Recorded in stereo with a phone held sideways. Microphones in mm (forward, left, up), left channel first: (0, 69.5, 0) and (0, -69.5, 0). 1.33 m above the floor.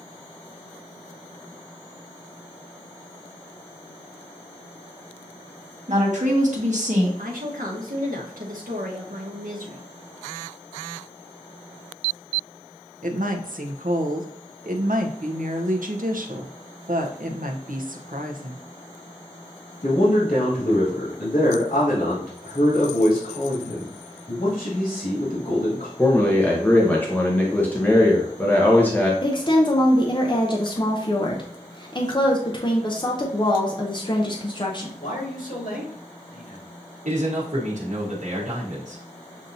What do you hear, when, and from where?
5.9 s a woman speaking: 60° right (ahead or behind), 1.6 m
7.2 s a woman speaking: 90° right, 1.2 m
13.0 s a woman speaking: 80° right, 0.7 m
19.8 s a man speaking: 75° left (ahead or behind), 2 m
26.0 s a man speaking: 15° left (ahead or behind), 0.8 m
29.2 s a woman speaking: 35° left (ahead or behind), 0.6 m
35.0 s a man speaking: 75° left (ahead or behind), 2 m
37.0 s a man speaking: 60° right (ahead or behind), 1.1 m